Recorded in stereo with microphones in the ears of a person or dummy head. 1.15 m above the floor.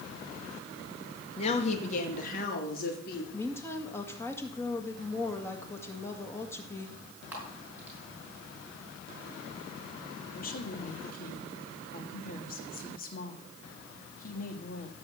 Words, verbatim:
Now he began to howl as if he... Meantime, I'll try to grow a bit more like what your mother ought to be. We should really make him have hairs because he was small. He made room.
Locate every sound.
1.4 s a woman speaking: 40° left (ahead or behind), 2 m; by 3.2 s 60° left (ahead or behind), 3.5 m
3.3 s a woman speaking: 10° left (ahead or behind), 1.8 m
7.3 s a camera shutter: 10° right (ahead or behind), 5 m
10.3 s a woman speaking: 45° left (ahead or behind), 1.9 m